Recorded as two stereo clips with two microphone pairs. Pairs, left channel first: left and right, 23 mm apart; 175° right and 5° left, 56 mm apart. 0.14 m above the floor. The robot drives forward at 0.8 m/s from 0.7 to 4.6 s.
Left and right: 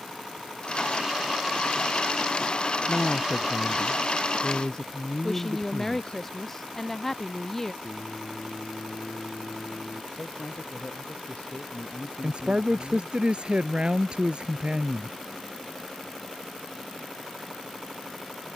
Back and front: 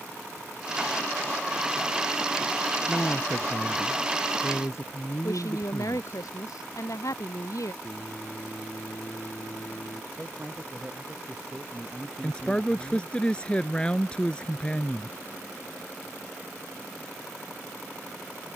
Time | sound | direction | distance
2.9 | a woman speaking | 130° left | ?
5.2 | a woman speaking | 165° left | ?
7.8 | singing | 140° left | ?
10.1 | a man speaking | 75° left | ?
12.2 | a man speaking | 110° right | ?